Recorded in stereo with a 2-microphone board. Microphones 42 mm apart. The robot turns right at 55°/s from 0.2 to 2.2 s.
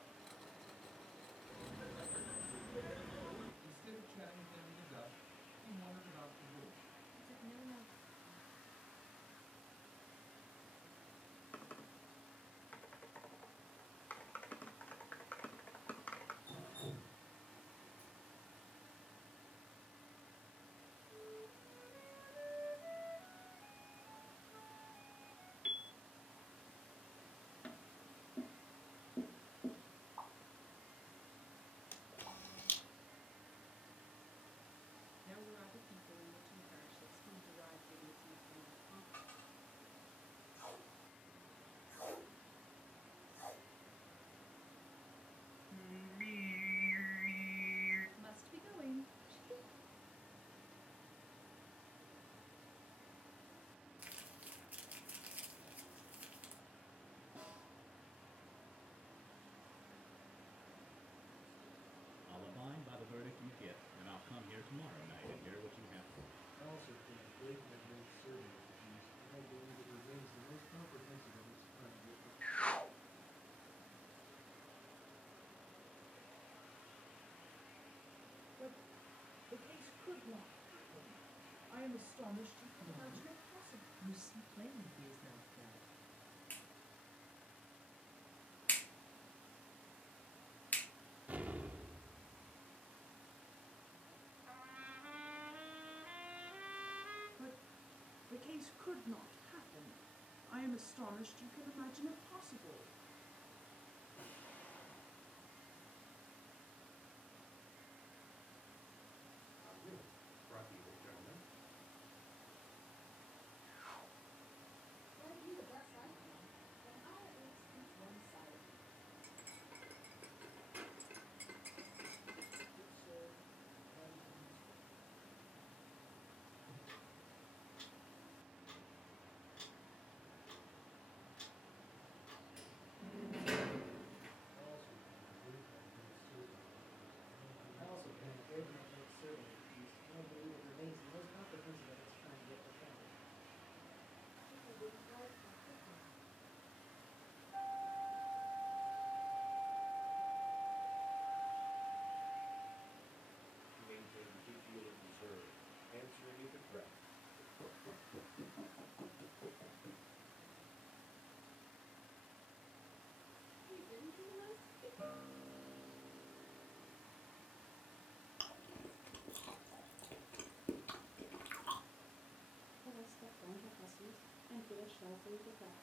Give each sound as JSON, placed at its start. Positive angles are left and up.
{"t": 1.5, "sound": "laughter", "side_deg": 25, "distance_m": 1.2}
{"t": 3.6, "sound": "a man speaking", "side_deg": -50, "distance_m": 4.0}
{"t": 7.1, "sound": "a woman speaking", "side_deg": 5, "distance_m": 1.9}
{"t": 11.5, "sound": "typing on a keyboard", "side_deg": 40, "distance_m": 0.9}
{"t": 16.5, "sound": "dripping", "side_deg": 55, "distance_m": 3.5}
{"t": 21.1, "sound": "a flute", "side_deg": -15, "distance_m": 1.1}
{"t": 25.6, "sound": "a piano", "side_deg": -25, "distance_m": 0.5}
{"t": 27.6, "sound": "tapping", "side_deg": 35, "distance_m": 1.1}
{"t": 30.2, "sound": "a pop", "side_deg": -35, "distance_m": 1.3}
{"t": 31.9, "sound": "a camera shutter", "side_deg": 65, "distance_m": 1.0}
{"t": 35.2, "sound": "a woman speaking", "side_deg": -15, "distance_m": 1.7}
{"t": 39.1, "sound": "a dropped coin", "side_deg": 60, "distance_m": 4.0}
{"t": 40.5, "sound": "tape being pulled", "side_deg": 70, "distance_m": 4.5}
{"t": 45.7, "sound": "singing", "side_deg": 10, "distance_m": 0.9}
{"t": 48.2, "sound": "a woman speaking", "side_deg": -40, "distance_m": 1.7}
{"t": 49.5, "sound": "a cowbell", "side_deg": -50, "distance_m": 0.7}
{"t": 54.0, "sound": "crumpling", "side_deg": -45, "distance_m": 1.2}
{"t": 57.4, "sound": "a snare drum", "side_deg": -50, "distance_m": 3.0}
{"t": 62.3, "sound": "a man speaking", "side_deg": -45, "distance_m": 2.0}
{"t": 65.0, "sound": "footsteps", "side_deg": 65, "distance_m": 4.5}
{"t": 66.6, "sound": "a man speaking", "side_deg": 75, "distance_m": 4.0}
{"t": 72.4, "sound": "a whoosh", "side_deg": 30, "distance_m": 0.5}
{"t": 78.6, "sound": "a woman speaking", "side_deg": -50, "distance_m": 2.5}
{"t": 82.8, "sound": "a woman speaking", "side_deg": -30, "distance_m": 1.9}
{"t": 86.5, "sound": "a clap", "side_deg": 45, "distance_m": 1.5}
{"t": 91.3, "sound": "an explosion", "side_deg": -40, "distance_m": 0.6}
{"t": 94.5, "sound": "a trumpet", "side_deg": -40, "distance_m": 1.6}
{"t": 97.4, "sound": "a woman speaking", "side_deg": -20, "distance_m": 1.2}
{"t": 104.2, "sound": "an explosion", "side_deg": 45, "distance_m": 5.5}
{"t": 109.6, "sound": "a man speaking", "side_deg": 60, "distance_m": 6.0}
{"t": 113.6, "sound": "a whoosh", "side_deg": 0, "distance_m": 3.0}
{"t": 115.2, "sound": "a woman speaking", "side_deg": 55, "distance_m": 4.5}
{"t": 119.2, "sound": "cutlery clinking", "side_deg": -55, "distance_m": 1.4}
{"t": 122.8, "sound": "a man speaking", "side_deg": 40, "distance_m": 2.5}
{"t": 126.6, "sound": "ticking", "side_deg": 25, "distance_m": 3.0}
{"t": 132.6, "sound": "a sliding door", "side_deg": -15, "distance_m": 1.2}
{"t": 134.5, "sound": "a man speaking", "side_deg": 45, "distance_m": 5.0}
{"t": 137.8, "sound": "a man speaking", "side_deg": 65, "distance_m": 4.0}
{"t": 144.5, "sound": "a woman speaking", "side_deg": 60, "distance_m": 4.0}
{"t": 147.5, "sound": "a flute", "side_deg": 45, "distance_m": 4.0}
{"t": 153.8, "sound": "a man speaking", "side_deg": 65, "distance_m": 3.5}
{"t": 157.6, "sound": "running footsteps", "side_deg": 85, "distance_m": 4.0}
{"t": 163.7, "sound": "a woman speaking", "side_deg": 60, "distance_m": 2.0}
{"t": 165.0, "sound": "a guitar", "side_deg": -30, "distance_m": 1.0}
{"t": 168.4, "sound": "chewing", "side_deg": 55, "distance_m": 1.2}
{"t": 172.8, "sound": "a woman speaking", "side_deg": 0, "distance_m": 3.0}